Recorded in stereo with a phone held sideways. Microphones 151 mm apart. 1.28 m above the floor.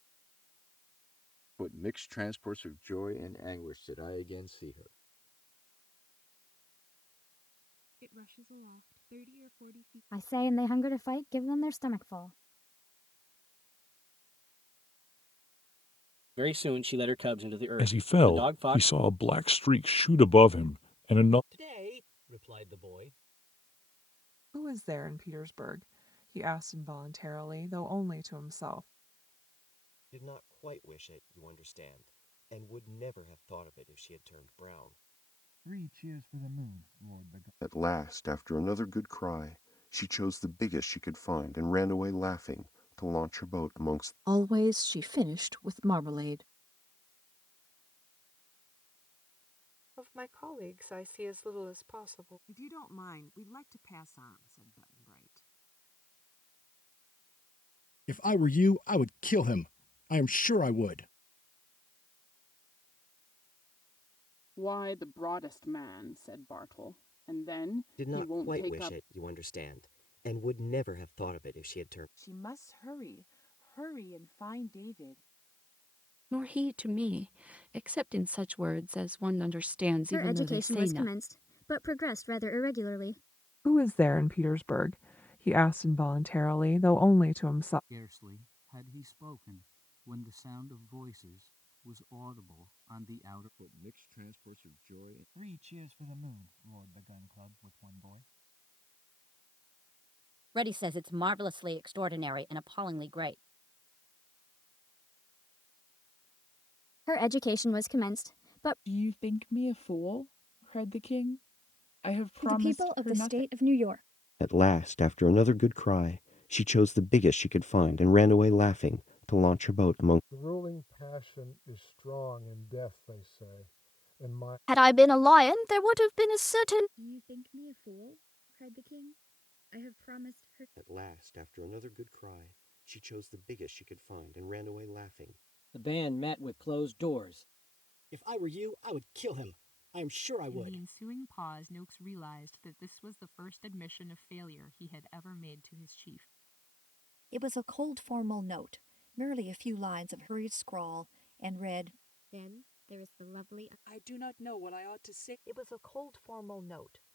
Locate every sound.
1.6 s a man speaking: 10° right (ahead or behind); by 5.0 s 45° left (ahead or behind)
8.0 s a woman speaking: 80° right
10.1 s a woman speaking: 25° left (ahead or behind)
16.4 s a man speaking: 40° right (ahead or behind)
17.8 s a man speaking: 40° left (ahead or behind)
21.5 s a man speaking: 55° right (ahead or behind)
24.5 s a woman speaking: 25° right (ahead or behind)
30.1 s a man speaking: 50° left (ahead or behind)
35.6 s a man speaking: 80° right
37.6 s a man speaking: 20° left (ahead or behind)
44.3 s a woman speaking: 25° right (ahead or behind)
50.0 s a woman speaking: 10° right (ahead or behind)
52.5 s a woman speaking: 20° left (ahead or behind)
58.1 s a man speaking: 65° left (ahead or behind)
64.6 s a woman speaking: 25° left (ahead or behind)
68.0 s a man speaking: 85° left
72.2 s a woman speaking: 20° left (ahead or behind)
76.3 s a woman speaking: 10° right (ahead or behind)
80.1 s a woman speaking: 20° left (ahead or behind)
83.7 s a woman speaking: 15° left (ahead or behind)
87.9 s a man speaking: 25° right (ahead or behind)
93.6 s a man speaking: 65° right (ahead or behind)
95.3 s a man speaking: 45° right (ahead or behind)
100.5 s a woman speaking: 30° right (ahead or behind)
107.1 s a woman speaking: 25° left (ahead or behind)
108.9 s a woman speaking: 45° left (ahead or behind)
112.4 s a woman speaking: 60° right (ahead or behind)
114.4 s a man speaking: 50° left (ahead or behind)
120.3 s a man speaking: 35° left (ahead or behind)
124.7 s a woman speaking: centre (ahead or behind)
127.0 s a woman speaking: 80° right
130.8 s a man speaking: 70° right (ahead or behind)
135.7 s a man speaking: 40° left (ahead or behind)
138.1 s a man speaking: 55° right (ahead or behind)
140.5 s a woman speaking: 15° left (ahead or behind)
147.3 s a woman speaking: 55° right (ahead or behind)
152.3 s a woman speaking: 50° right (ahead or behind)
153.9 s a woman speaking: 85° left
155.5 s a woman speaking: 10° left (ahead or behind)